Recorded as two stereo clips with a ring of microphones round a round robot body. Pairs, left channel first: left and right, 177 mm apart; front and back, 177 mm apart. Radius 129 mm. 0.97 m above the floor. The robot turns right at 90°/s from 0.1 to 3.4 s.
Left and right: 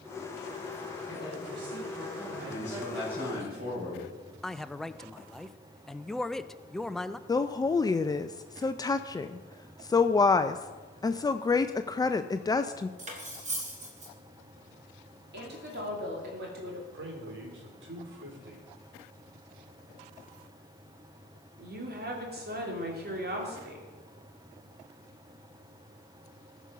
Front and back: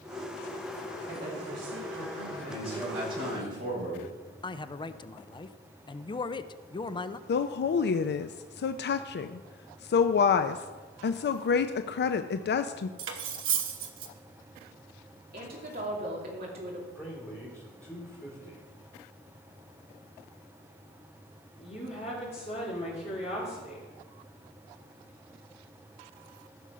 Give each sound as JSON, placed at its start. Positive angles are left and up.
{"t": 1.1, "sound": "a woman speaking", "azimuth_deg": 115, "distance_m": 4.0}
{"t": 2.5, "sound": "a man speaking", "azimuth_deg": 140, "distance_m": 6.0}
{"t": 4.4, "sound": "a man speaking", "azimuth_deg": 5, "distance_m": 0.5}
{"t": 7.3, "sound": "a woman speaking", "azimuth_deg": 20, "distance_m": 0.5}
{"t": 13.0, "sound": "cutlery clinking", "azimuth_deg": -155, "distance_m": 0.9}
{"t": 15.3, "sound": "a woman speaking", "azimuth_deg": -130, "distance_m": 2.5}
{"t": 16.9, "sound": "a man speaking", "azimuth_deg": -85, "distance_m": 3.0}
{"t": 21.6, "sound": "a woman speaking", "azimuth_deg": -65, "distance_m": 3.0}